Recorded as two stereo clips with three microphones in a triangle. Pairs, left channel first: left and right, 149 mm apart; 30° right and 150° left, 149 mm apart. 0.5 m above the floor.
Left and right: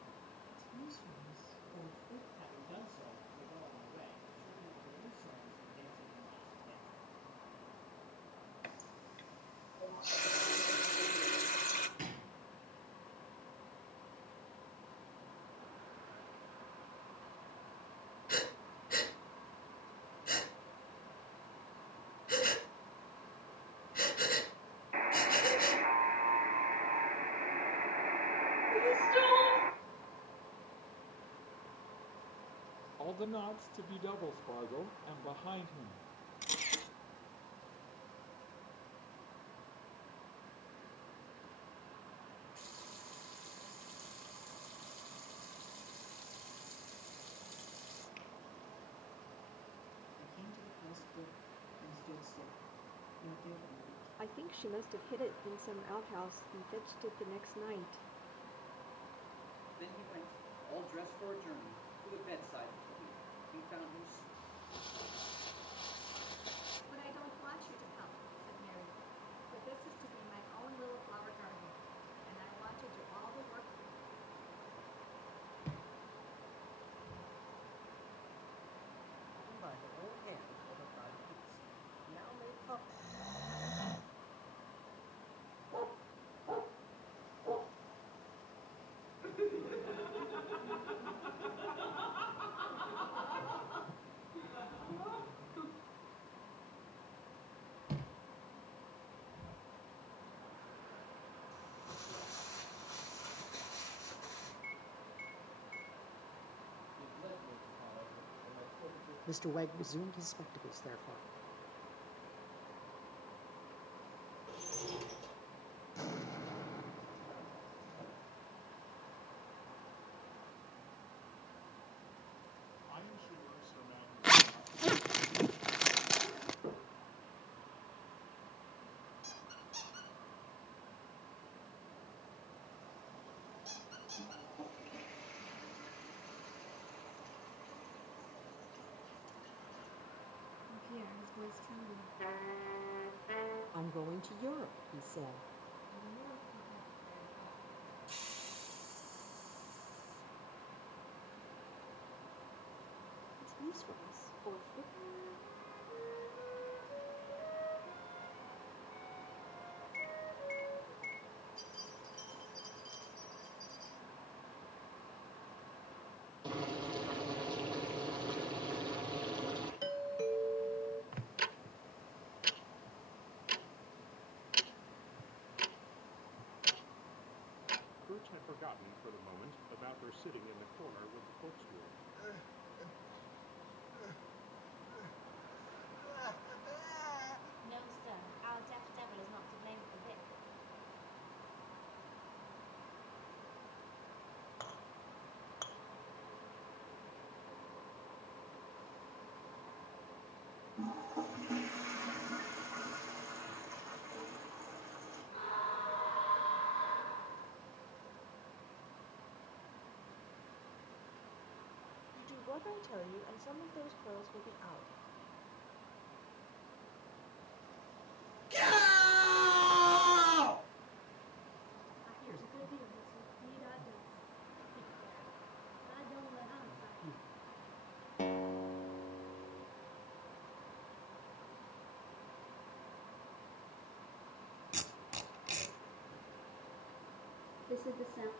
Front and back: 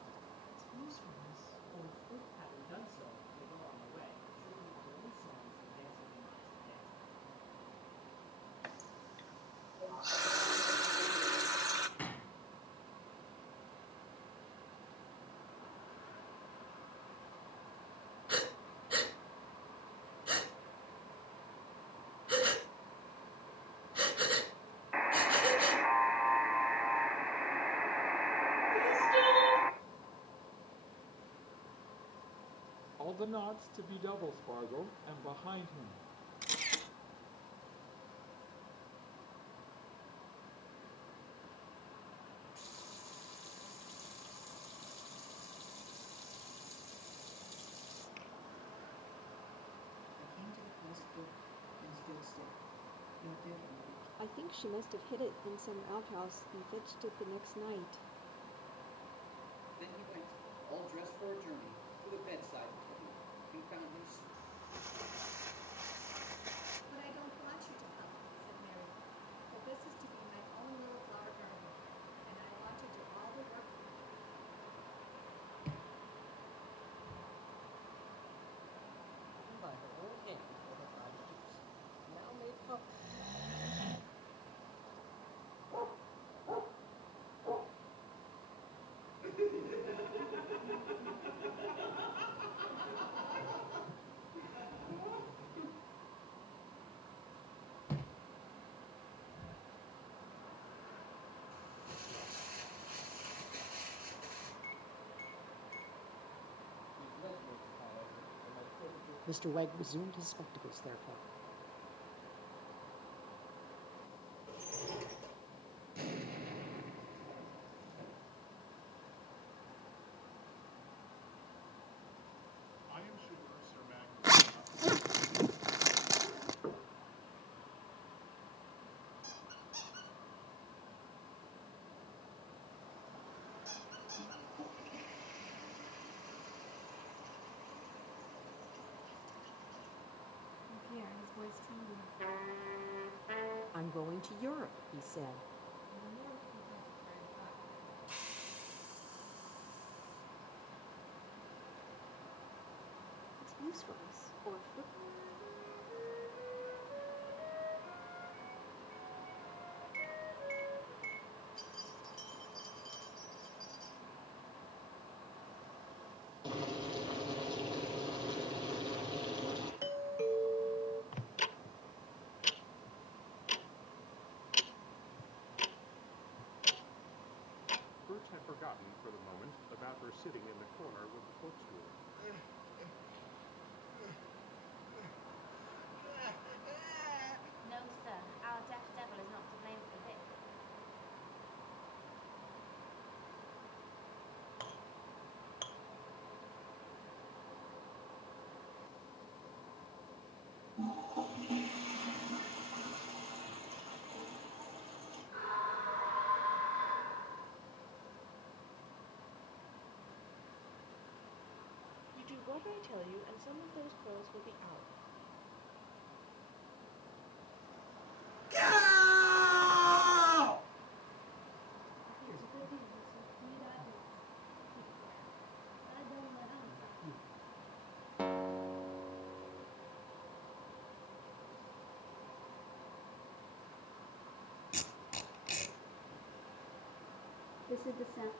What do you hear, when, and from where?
0.5 s a woman speaking: 105° left, 5 m; by 2.3 s 110° left, 6.5 m
2.4 s a man speaking: 105° right, 6 m
8.6 s a running tap: 85° left, 1.8 m
12.0 s a gunshot: 110° right, 0.8 m
18.3 s breathing: 95° left, 3 m
24.9 s a buzzer: 120° right, 1.7 m
28.7 s crying: 170° right, 6 m
33.0 s a man speaking: 110° left, 1.5 m
36.4 s a camera shutter: 125° left, 2 m
42.5 s a running tap: 75° right, 6.5 m
48.2 s tapping: 115° left, 6 m
50.2 s a man speaking: 130° left, 9.5 m
54.2 s a woman speaking: 165° right, 1.0 m
59.8 s a man speaking: 165° left, 8.5 m
64.3 s crumpling: 90° left, 0.8 m
66.9 s a woman speaking: 170° left, 6.5 m
72.7 s a thud: 165° left, 4.5 m
79.4 s a man speaking: 160° right, 2.5 m
82.9 s snoring: 160° left, 0.8 m
85.7 s a dog barking: 140° right, 4.5 m
89.2 s laughter: 170° left, 4.5 m
94.7 s a thud: 105° right, 6.5 m
101.5 s crumpling: 160° left, 5 m
104.6 s a microwave: 170° right, 1.3 m
107.0 s a man speaking: 85° right, 4 m
109.3 s a man speaking: 135° left, 1.0 m
114.5 s dishes clattering: 135° right, 8.5 m
116.0 s an explosion: 160° left, 1.0 m
122.9 s a man speaking: 150° left, 5 m
124.2 s a zipper: 170° left, 0.7 m
126.6 s knocking: 120° right, 4 m
129.2 s a squeak: 135° right, 6 m
134.2 s a toilet flushing: 175° left, 7.5 m
140.7 s a woman speaking: 105° right, 4.5 m
142.2 s a trumpet: 120° left, 3.5 m
143.7 s a woman speaking: 125° right, 1.0 m
145.9 s a woman speaking: 130° left, 5 m
148.1 s a hiss: 130° right, 2.5 m
153.4 s a woman speaking: 65° left, 1.4 m
154.9 s a flute: 130° left, 7.5 m
159.9 s a microwave: 65° right, 2 m
161.6 s keys jangling: 115° right, 7 m
166.4 s boiling: 150° right, 7 m
169.8 s a doorbell: 145° right, 2.5 m
171.1 s ticking: 70° right, 0.6 m
178.1 s a man speaking: 75° right, 0.9 m
182.2 s crying: 155° left, 0.7 m
187.6 s a woman speaking: 125° right, 3.5 m
194.6 s a clink: 160° left, 2 m
200.8 s a toilet flushing: 160° right, 6.5 m
205.3 s a scream: 135° left, 6 m
212.2 s a woman speaking: 155° left, 1.5 m
218.5 s a scream: 140° right, 6 m
222.1 s a woman speaking: 175° left, 6 m
228.2 s a guitar: 70° left, 0.5 m
234.7 s tape being pulled: 60° right, 1.9 m
236.1 s typing on a keyboard: 85° right, 6 m